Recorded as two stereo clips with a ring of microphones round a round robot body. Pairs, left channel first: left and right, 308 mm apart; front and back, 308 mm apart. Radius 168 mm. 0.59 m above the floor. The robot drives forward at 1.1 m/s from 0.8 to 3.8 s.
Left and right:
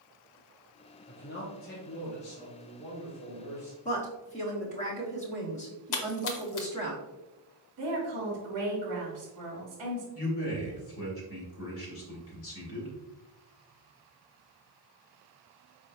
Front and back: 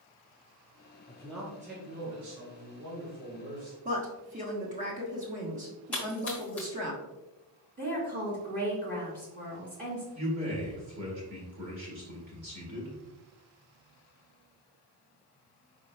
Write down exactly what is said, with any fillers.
I cannot take notice of the wonderful nurse. But, feeling the drag of his wings, he unbuckled the strap. They are called gray ground squirrels, and... You may, Fletchby graciously conceded.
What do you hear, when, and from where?
1.1 s a man speaking: 55° left, 0.8 m; by 3.8 s 170° left, 3 m
3.9 s a woman speaking: 140° left, 1.2 m
5.9 s a splash: 85° left, 0.8 m
7.8 s a woman speaking: 125° right, 1.5 m
10.2 s a man speaking: 125° left, 1.8 m